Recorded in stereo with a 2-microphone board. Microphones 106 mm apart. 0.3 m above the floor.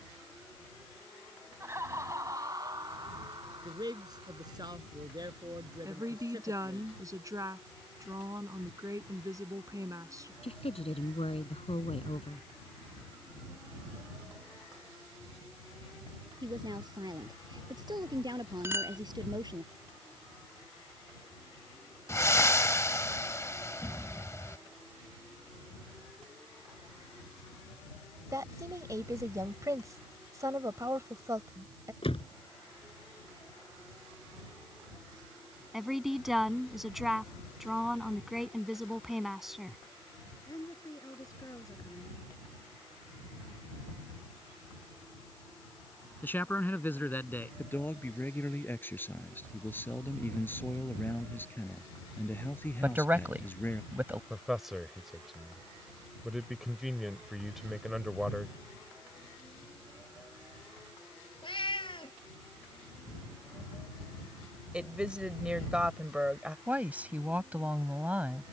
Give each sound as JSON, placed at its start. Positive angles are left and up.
{"t": 1.6, "sound": "laughter", "side_deg": -25}
{"t": 3.6, "sound": "a man speaking", "side_deg": -40}
{"t": 5.8, "sound": "a woman speaking", "side_deg": -30}
{"t": 10.4, "sound": "a woman speaking", "side_deg": 70}
{"t": 16.4, "sound": "a woman speaking", "side_deg": -40}
{"t": 18.6, "sound": "a clink", "side_deg": -25}
{"t": 22.1, "sound": "breathing", "side_deg": 30}
{"t": 28.3, "sound": "a woman speaking", "side_deg": -30}
{"t": 32.0, "sound": "a door slam", "side_deg": 60}
{"t": 35.7, "sound": "a woman speaking", "side_deg": 0}
{"t": 40.5, "sound": "a woman speaking", "side_deg": 35}
{"t": 46.2, "sound": "a man speaking", "side_deg": 20}
{"t": 47.6, "sound": "a man speaking", "side_deg": 20}
{"t": 52.8, "sound": "a man speaking", "side_deg": -15}
{"t": 54.3, "sound": "a man speaking", "side_deg": 0}
{"t": 61.4, "sound": "a cat meowing", "side_deg": 55}
{"t": 64.7, "sound": "a woman speaking", "side_deg": -10}
{"t": 66.7, "sound": "a woman speaking", "side_deg": -15}